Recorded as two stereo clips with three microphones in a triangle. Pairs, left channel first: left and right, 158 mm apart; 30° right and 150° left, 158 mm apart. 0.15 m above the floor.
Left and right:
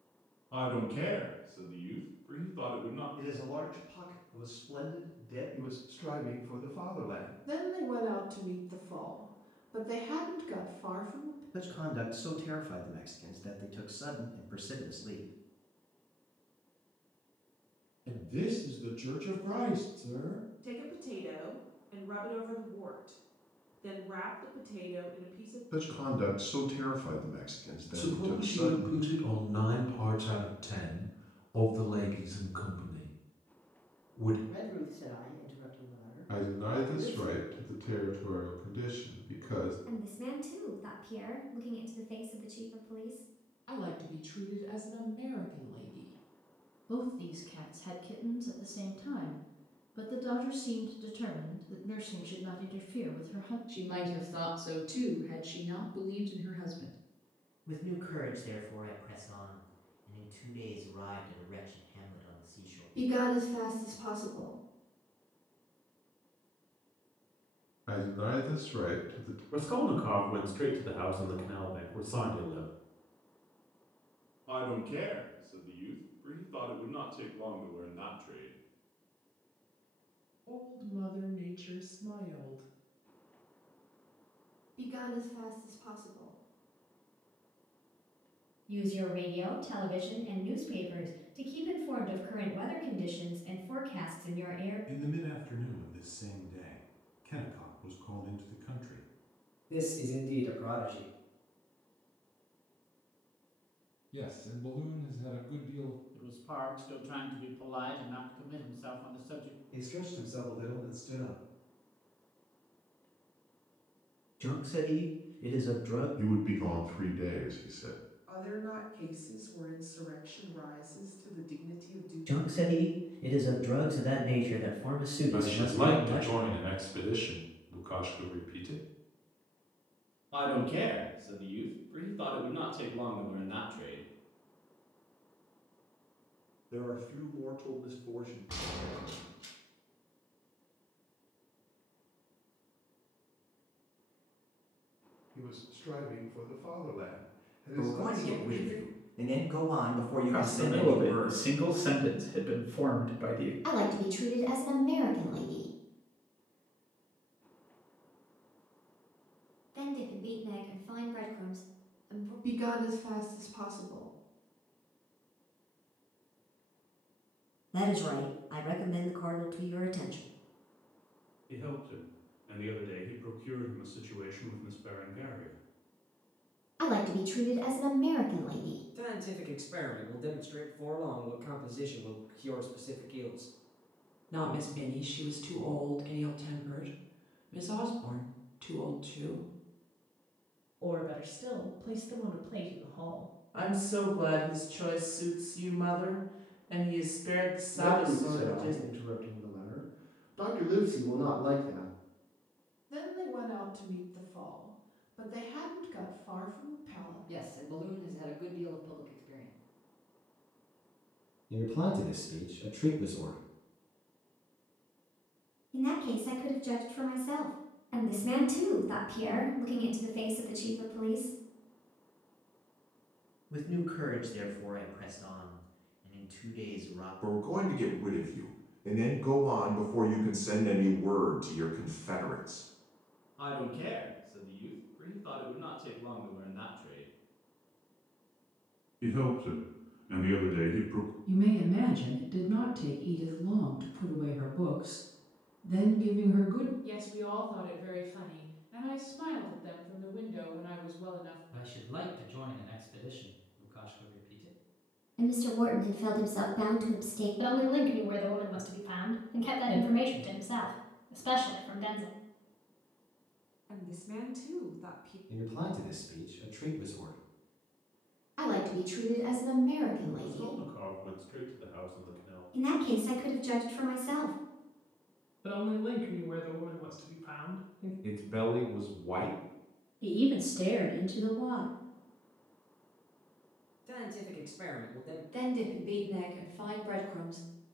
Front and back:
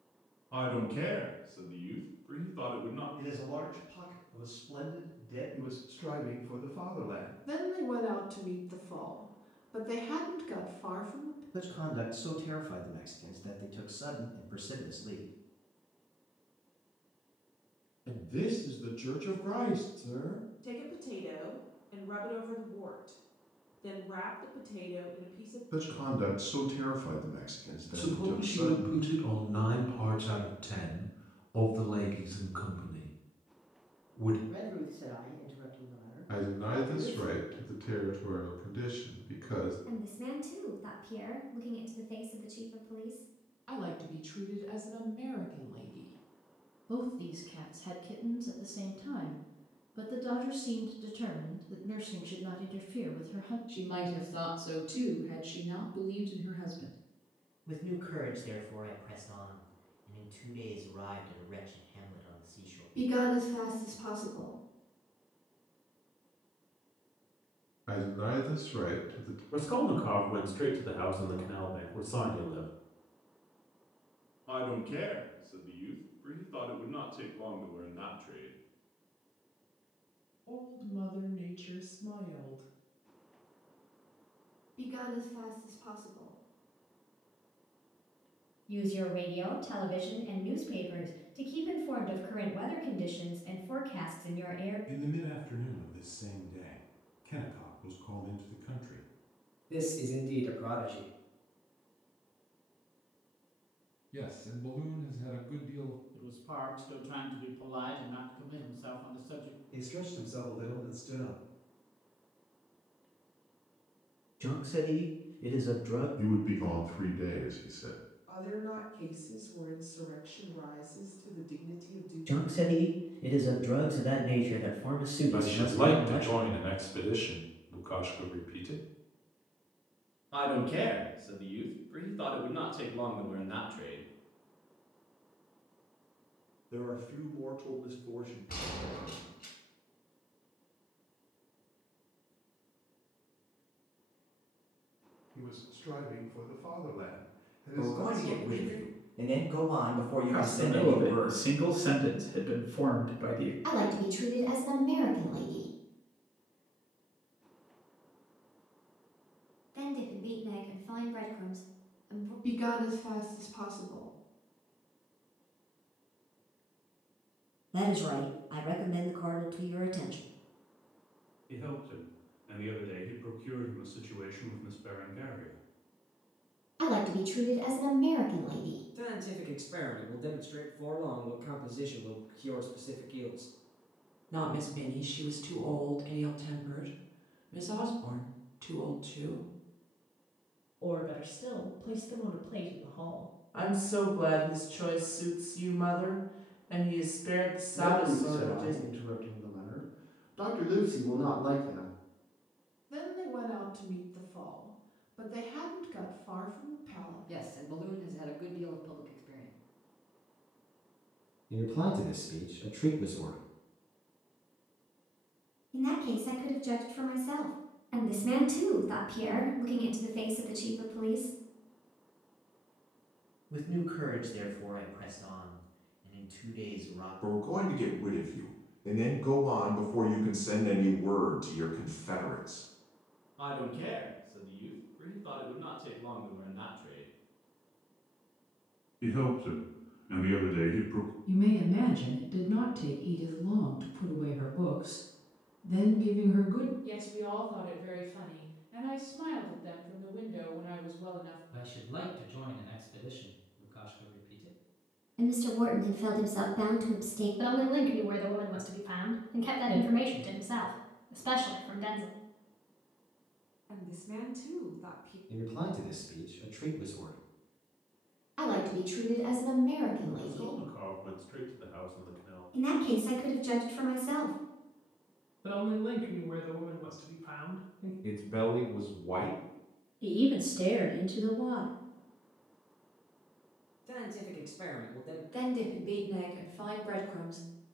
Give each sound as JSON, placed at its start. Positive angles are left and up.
{"t": 0.5, "sound": "a man speaking", "azimuth_deg": 35, "distance_m": 1.8}
{"t": 3.1, "sound": "a man speaking", "azimuth_deg": -170, "distance_m": 1.6}
{"t": 5.5, "sound": "a man speaking", "azimuth_deg": 135, "distance_m": 1.1}
{"t": 7.5, "sound": "a woman speaking", "azimuth_deg": -120, "distance_m": 1.1}
{"t": 11.5, "sound": "a man speaking", "azimuth_deg": 155, "distance_m": 1.5}
{"t": 18.1, "sound": "a man speaking", "azimuth_deg": -85, "distance_m": 1.6}
{"t": 20.6, "sound": "a woman speaking", "azimuth_deg": -20, "distance_m": 1.3}
{"t": 25.7, "sound": "a man speaking", "azimuth_deg": 170, "distance_m": 1.2}
{"t": 27.9, "sound": "a man speaking", "azimuth_deg": 40, "distance_m": 1.1}
{"t": 34.5, "sound": "a man speaking", "azimuth_deg": 80, "distance_m": 1.0}
{"t": 36.3, "sound": "a man speaking", "azimuth_deg": 30, "distance_m": 1.4}
{"t": 39.9, "sound": "a woman speaking", "azimuth_deg": 5, "distance_m": 1.5}
{"t": 43.7, "sound": "a woman speaking", "azimuth_deg": 50, "distance_m": 1.3}
{"t": 46.9, "sound": "a woman speaking", "azimuth_deg": 140, "distance_m": 1.4}
{"t": 53.7, "sound": "a woman speaking", "azimuth_deg": -35, "distance_m": 1.4}
{"t": 57.7, "sound": "a man speaking", "azimuth_deg": 40, "distance_m": 1.7}
{"t": 63.0, "sound": "a woman speaking", "azimuth_deg": -100, "distance_m": 1.6}
{"t": 67.9, "sound": "a man speaking", "azimuth_deg": 25, "distance_m": 1.5}
{"t": 69.5, "sound": "a man speaking", "azimuth_deg": 20, "distance_m": 1.1}
{"t": 74.5, "sound": "a man speaking", "azimuth_deg": -135, "distance_m": 1.4}
{"t": 80.5, "sound": "a woman speaking", "azimuth_deg": -35, "distance_m": 1.5}
{"t": 84.8, "sound": "a woman speaking", "azimuth_deg": -145, "distance_m": 1.2}
{"t": 88.7, "sound": "a woman speaking", "azimuth_deg": -85, "distance_m": 1.5}
{"t": 94.9, "sound": "a man speaking", "azimuth_deg": 10, "distance_m": 1.5}
{"t": 99.7, "sound": "a man speaking", "azimuth_deg": 50, "distance_m": 1.3}
{"t": 104.1, "sound": "a man speaking", "azimuth_deg": 45, "distance_m": 1.6}
{"t": 106.1, "sound": "a man speaking", "azimuth_deg": 165, "distance_m": 1.4}
{"t": 109.7, "sound": "a man speaking", "azimuth_deg": -85, "distance_m": 1.4}
{"t": 114.4, "sound": "a man speaking", "azimuth_deg": 125, "distance_m": 1.1}
{"t": 116.2, "sound": "a man speaking", "azimuth_deg": 10, "distance_m": 1.3}
{"t": 118.3, "sound": "a woman speaking", "azimuth_deg": -15, "distance_m": 1.5}
{"t": 122.3, "sound": "a man speaking", "azimuth_deg": -45, "distance_m": 1.4}
{"t": 125.3, "sound": "a man speaking", "azimuth_deg": -80, "distance_m": 1.1}
{"t": 130.3, "sound": "a man speaking", "azimuth_deg": -120, "distance_m": 1.7}
{"t": 136.7, "sound": "a man speaking", "azimuth_deg": -150, "distance_m": 1.0}
{"t": 138.5, "sound": "a gunshot", "azimuth_deg": -20, "distance_m": 1.4}
{"t": 145.3, "sound": "a man speaking", "azimuth_deg": -160, "distance_m": 1.4}
{"t": 147.8, "sound": "a man speaking", "azimuth_deg": 180, "distance_m": 1.7}
{"t": 150.3, "sound": "a man speaking", "azimuth_deg": -160, "distance_m": 1.8}
{"t": 153.6, "sound": "a woman speaking", "azimuth_deg": 170, "distance_m": 1.7}
{"t": 159.7, "sound": "a woman speaking", "azimuth_deg": -145, "distance_m": 1.7}
{"t": 162.4, "sound": "a woman speaking", "azimuth_deg": -100, "distance_m": 1.1}
{"t": 167.7, "sound": "a woman speaking", "azimuth_deg": 140, "distance_m": 1.2}
{"t": 171.5, "sound": "a man speaking", "azimuth_deg": -100, "distance_m": 1.7}
{"t": 176.8, "sound": "a woman speaking", "azimuth_deg": 165, "distance_m": 1.4}
{"t": 178.9, "sound": "a man speaking", "azimuth_deg": -160, "distance_m": 1.8}
{"t": 184.3, "sound": "a woman speaking", "azimuth_deg": -165, "distance_m": 1.3}
{"t": 190.8, "sound": "a woman speaking", "azimuth_deg": -25, "distance_m": 1.6}
{"t": 193.5, "sound": "a woman speaking", "azimuth_deg": -100, "distance_m": 1.9}
{"t": 197.8, "sound": "a man speaking", "azimuth_deg": -140, "distance_m": 1.4}
{"t": 202.9, "sound": "a woman speaking", "azimuth_deg": 55, "distance_m": 1.1}
{"t": 207.3, "sound": "a man speaking", "azimuth_deg": -120, "distance_m": 1.7}
{"t": 211.5, "sound": "a man speaking", "azimuth_deg": 30, "distance_m": 1.9}
{"t": 215.7, "sound": "a woman speaking", "azimuth_deg": 135, "distance_m": 1.7}
{"t": 217.9, "sound": "a woman speaking", "azimuth_deg": 55, "distance_m": 1.3}
{"t": 223.5, "sound": "a man speaking", "azimuth_deg": -175, "distance_m": 1.4}
{"t": 227.2, "sound": "a man speaking", "azimuth_deg": -40, "distance_m": 1.4}
{"t": 233.4, "sound": "a man speaking", "azimuth_deg": 175, "distance_m": 1.6}
{"t": 239.0, "sound": "a man speaking", "azimuth_deg": -65, "distance_m": 1.8}
{"t": 241.3, "sound": "a woman speaking", "azimuth_deg": -35, "distance_m": 1.7}
{"t": 246.8, "sound": "a woman speaking", "azimuth_deg": -170, "distance_m": 1.5}
{"t": 251.5, "sound": "a man speaking", "azimuth_deg": -15, "distance_m": 1.9}
{"t": 255.2, "sound": "a woman speaking", "azimuth_deg": 110, "distance_m": 1.1}
{"t": 257.4, "sound": "a woman speaking", "azimuth_deg": 95, "distance_m": 1.1}
{"t": 263.7, "sound": "a woman speaking", "azimuth_deg": 180, "distance_m": 1.0}
{"t": 265.3, "sound": "a man speaking", "azimuth_deg": 45, "distance_m": 1.1}
{"t": 268.4, "sound": "a woman speaking", "azimuth_deg": -135, "distance_m": 1.1}
{"t": 270.2, "sound": "a man speaking", "azimuth_deg": -110, "distance_m": 1.7}
{"t": 272.5, "sound": "a woman speaking", "azimuth_deg": -105, "distance_m": 1.8}
{"t": 275.4, "sound": "a woman speaking", "azimuth_deg": 170, "distance_m": 1.1}
{"t": 278.0, "sound": "a man speaking", "azimuth_deg": 0, "distance_m": 1.3}
{"t": 280.0, "sound": "a woman speaking", "azimuth_deg": -160, "distance_m": 1.9}
{"t": 283.9, "sound": "a man speaking", "azimuth_deg": -20, "distance_m": 1.6}
{"t": 285.3, "sound": "a woman speaking", "azimuth_deg": -120, "distance_m": 1.6}